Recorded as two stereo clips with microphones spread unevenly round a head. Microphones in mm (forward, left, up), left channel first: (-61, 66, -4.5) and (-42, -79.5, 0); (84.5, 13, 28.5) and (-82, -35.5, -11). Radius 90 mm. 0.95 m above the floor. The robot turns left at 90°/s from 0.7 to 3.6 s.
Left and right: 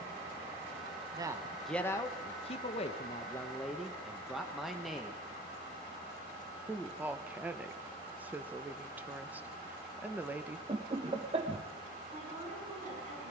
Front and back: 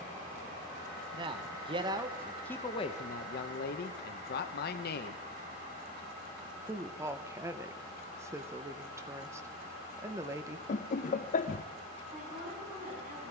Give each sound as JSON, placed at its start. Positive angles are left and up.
{"t": 1.1, "sound": "a man speaking", "azimuth_deg": -130, "distance_m": 0.8}
{"t": 6.7, "sound": "a woman speaking", "azimuth_deg": -155, "distance_m": 0.8}
{"t": 10.7, "sound": "laughter", "azimuth_deg": -30, "distance_m": 0.6}
{"t": 12.1, "sound": "a woman speaking", "azimuth_deg": -115, "distance_m": 7.0}